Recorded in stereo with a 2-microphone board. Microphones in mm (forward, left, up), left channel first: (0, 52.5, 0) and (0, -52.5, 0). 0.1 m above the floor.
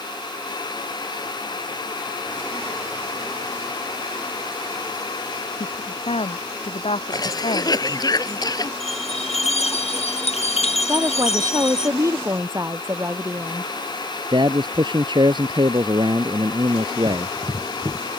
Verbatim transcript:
He put the fan to the back of his head. That is why the show is so beautiful inside, said Raggedy Ann. Dad was pushing chairs and tables around in an aimless way.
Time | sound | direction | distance
5.6 | a woman speaking | 70° left (ahead or behind) | ?
7.1 | a cough | 40° left (ahead or behind) | ?
8.8 | a bell | 80° left | ?
10.9 | a woman speaking | 30° right (ahead or behind) | ?
14.3 | a man speaking | 50° right (ahead or behind) | ?
17.1 | running footsteps | 35° right (ahead or behind) | ?